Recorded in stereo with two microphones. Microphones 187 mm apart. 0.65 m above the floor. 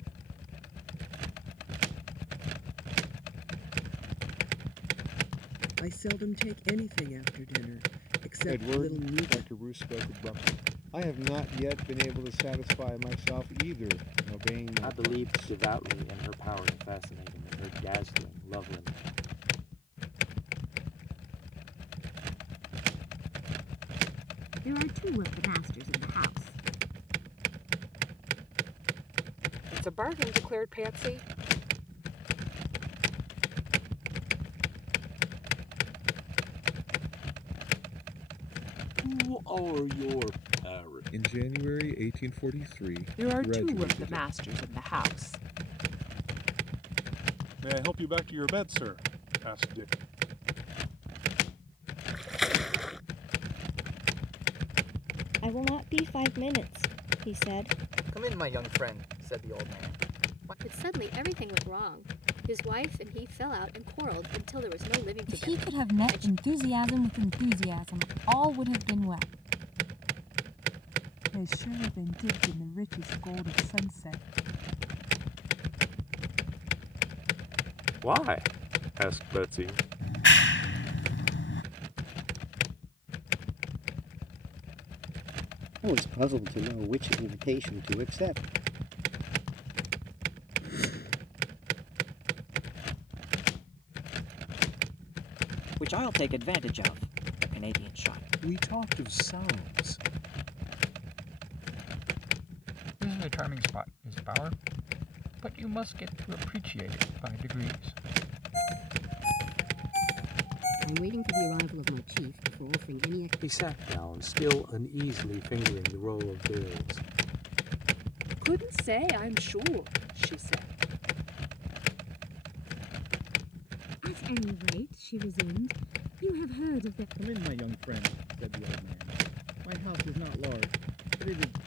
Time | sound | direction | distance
5.8 | a woman speaking | 45° left (ahead or behind) | ?
8.5 | a man speaking | centre (ahead or behind) | ?
14.8 | a man speaking | 30° left (ahead or behind) | ?
24.6 | a woman speaking | 60° left (ahead or behind) | ?
29.7 | a woman speaking | 5° right (ahead or behind) | ?
39.0 | a man speaking | 30° left (ahead or behind) | ?
41.1 | a man speaking | 60° left (ahead or behind) | ?
43.2 | a woman speaking | centre (ahead or behind) | ?
47.6 | a man speaking | 25° right (ahead or behind) | ?
52.1 | a splash | centre (ahead or behind) | ?
55.4 | a woman speaking | 35° left (ahead or behind) | ?
58.1 | a man speaking | 15° right (ahead or behind) | ?
60.6 | a woman speaking | 55° right (ahead or behind) | ?
65.3 | a woman speaking | 25° right (ahead or behind) | ?
71.3 | a woman speaking | 15° left (ahead or behind) | ?
78.0 | a man speaking | 10° right (ahead or behind) | ?
80.0 | a clap | 85° left | ?
85.8 | a man speaking | 40° right (ahead or behind) | ?
90.6 | a whoosh | 55° left (ahead or behind) | ?
95.8 | a man speaking | 30° left (ahead or behind) | ?
98.4 | a man speaking | 50° left (ahead or behind) | ?
103.0 | a man speaking | 5° right (ahead or behind) | ?
108.5 | a ringtone | 35° left (ahead or behind) | ?
110.8 | a woman speaking | 50° right (ahead or behind) | ?
113.4 | a man speaking | 15° left (ahead or behind) | ?
118.4 | a woman speaking | 55° right (ahead or behind) | ?
124.0 | a woman speaking | 55° left (ahead or behind) | ?
127.2 | a man speaking | 40° right (ahead or behind) | ?